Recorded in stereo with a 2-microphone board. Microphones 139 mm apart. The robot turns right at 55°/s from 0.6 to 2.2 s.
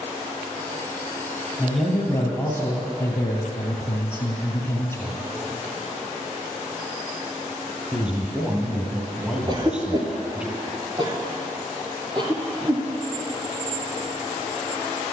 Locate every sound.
1.6 s a man speaking: 10° right, 2.5 m; by 5.2 s 25° left, 2.5 m
7.9 s a man speaking: 10° right (ahead or behind), 2.5 m
9.5 s a cough: 35° right (ahead or behind), 1.6 m